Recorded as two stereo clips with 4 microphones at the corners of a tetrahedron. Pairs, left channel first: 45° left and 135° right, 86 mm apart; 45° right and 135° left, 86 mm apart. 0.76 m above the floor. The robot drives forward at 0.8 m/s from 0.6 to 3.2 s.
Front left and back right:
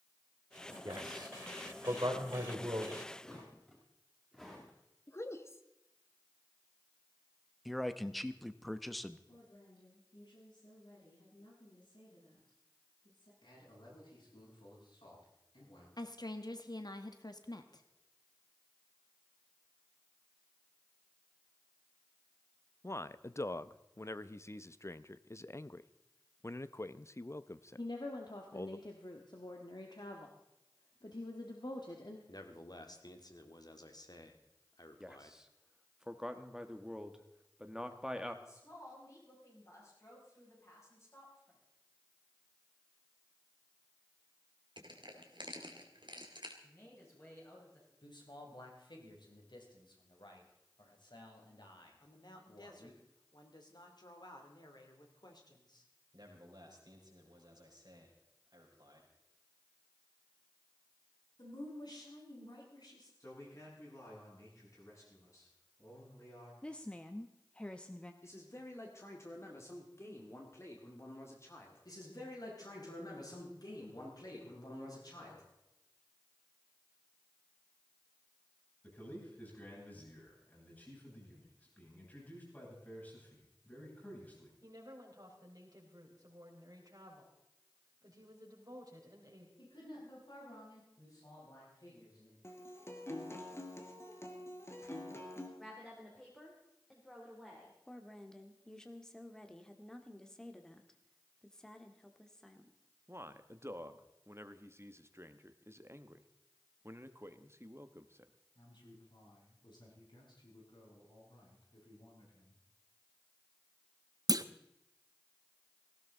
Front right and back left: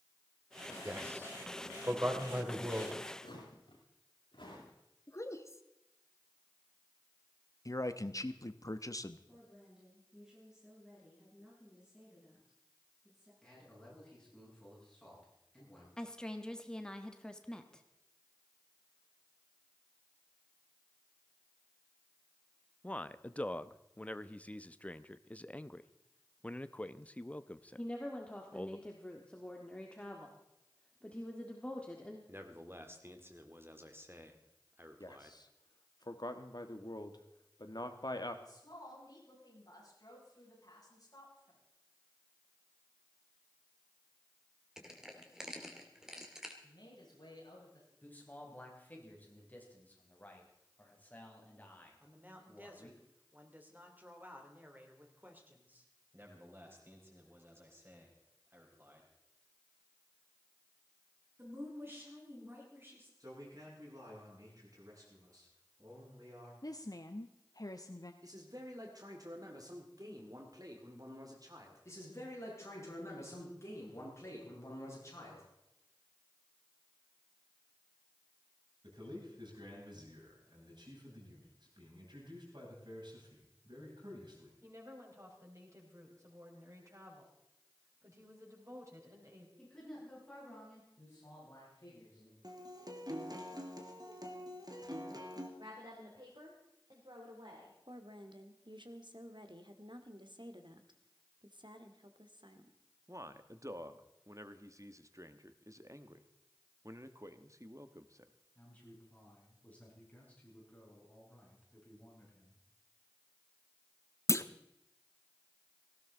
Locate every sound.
0.8 s a man speaking: 165° right, 2.5 m; by 3.0 s 170° right, 4 m
3.2 s footsteps: 35° right, 7.5 m
5.1 s a woman speaking: straight ahead, 1.3 m
7.7 s a man speaking: 45° right, 0.8 m
9.3 s a woman speaking: 50° left, 9 m
13.4 s a man speaking: 35° left, 9.5 m
16.0 s a woman speaking: 35° left, 1.3 m
22.8 s a man speaking: 20° left, 0.6 m
27.8 s a woman speaking: 30° left, 1.8 m
32.3 s a man speaking: 75° left, 1.9 m
35.0 s a man speaking: 55° right, 1.5 m
38.5 s a woman speaking: 5° right, 6.5 m
44.8 s crushing: 140° right, 2 m
46.6 s a man speaking: 10° right, 9.5 m
48.0 s a man speaking: 25° left, 4 m
52.0 s a man speaking: 70° left, 3 m
56.1 s a man speaking: 165° right, 5 m
61.4 s a woman speaking: 75° left, 7 m
63.2 s a man speaking: 90° left, 9.5 m
66.6 s a woman speaking: 30° right, 0.9 m
68.2 s a man speaking: 100° left, 2 m
71.8 s a man speaking: 10° left, 8 m
78.8 s a man speaking: 115° left, 9.5 m
84.6 s a woman speaking: 175° right, 4.5 m
89.6 s a woman speaking: 40° left, 8.5 m
91.0 s a man speaking: 10° left, 7 m
92.4 s a guitar: 100° left, 2 m
95.6 s a woman speaking: 130° left, 3 m
97.9 s a woman speaking: 125° left, 1.7 m
103.1 s a man speaking: 175° left, 1.1 m
108.5 s a man speaking: 30° left, 6.5 m
114.3 s a clunk: 95° right, 0.7 m